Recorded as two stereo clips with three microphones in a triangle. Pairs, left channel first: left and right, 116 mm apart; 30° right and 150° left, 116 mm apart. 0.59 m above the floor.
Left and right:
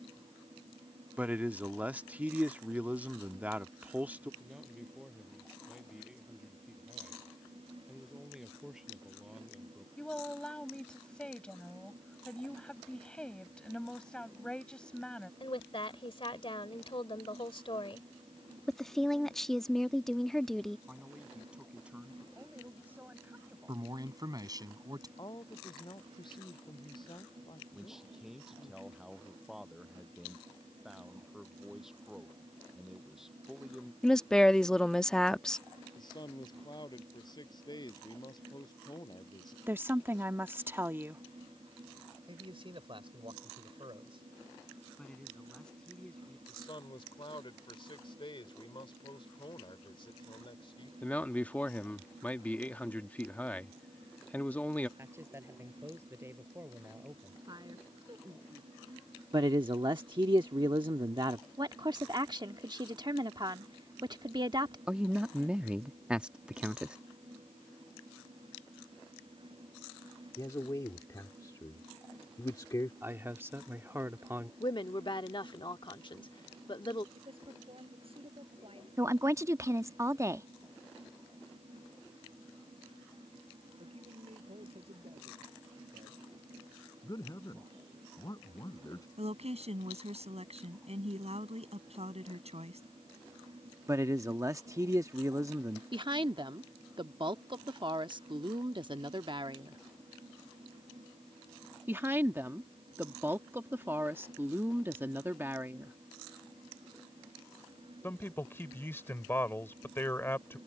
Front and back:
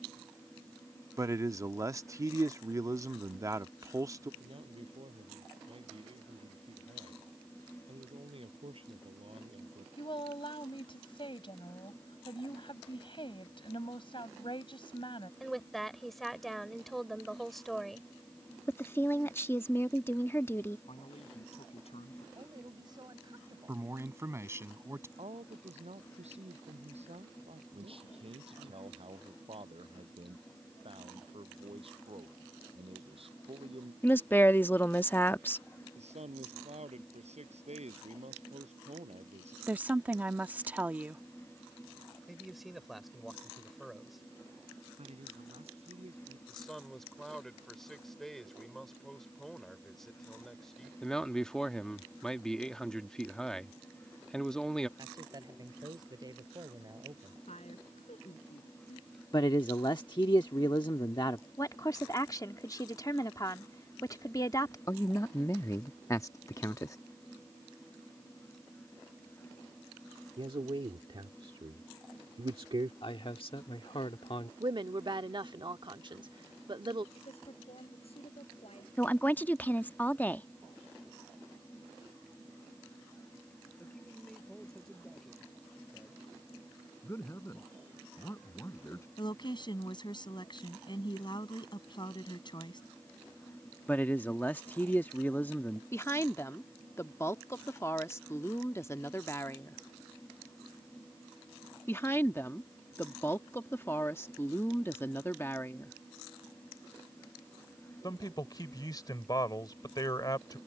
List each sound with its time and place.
1.2 s a man speaking: 160° right
4.4 s a man speaking: 175° right
10.0 s a woman speaking: 10° left
15.4 s a woman speaking: 60° left
18.7 s a woman speaking: 5° left
20.9 s a man speaking: 10° right
22.4 s a woman speaking: 160° right
23.7 s a man speaking: 145° right
25.2 s a woman speaking: 135° left
27.7 s a man speaking: 175° right
34.0 s a woman speaking: 10° left
36.0 s a man speaking: 140° left
39.7 s a woman speaking: 145° right
42.3 s a man speaking: 120° right
45.0 s a man speaking: 170° left
46.5 s a man speaking: 55° left
51.0 s a man speaking: 40° left
55.0 s a man speaking: 155° right
57.5 s a woman speaking: 40° right
59.3 s a man speaking: 65° right
61.6 s a woman speaking: 70° right
64.9 s a man speaking: 20° right
70.4 s a man speaking: 135° left
73.0 s a man speaking: 25° right
74.6 s a woman speaking: 120° left
77.2 s a woman speaking: 60° right
79.0 s a woman speaking: 85° right
83.8 s a man speaking: 115° right
87.0 s a man speaking: 35° left
89.2 s a woman speaking: 75° right
93.9 s a man speaking: 85° right
95.9 s a woman speaking: 85° right
101.9 s a woman speaking: 55° right
108.0 s a man speaking: 20° left